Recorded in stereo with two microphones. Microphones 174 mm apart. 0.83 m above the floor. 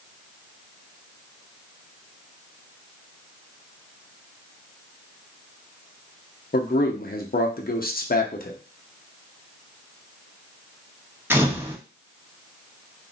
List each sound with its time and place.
6.5 s a man speaking: 60° left (ahead or behind), 0.6 m
11.3 s a camera shutter: 15° right (ahead or behind), 0.8 m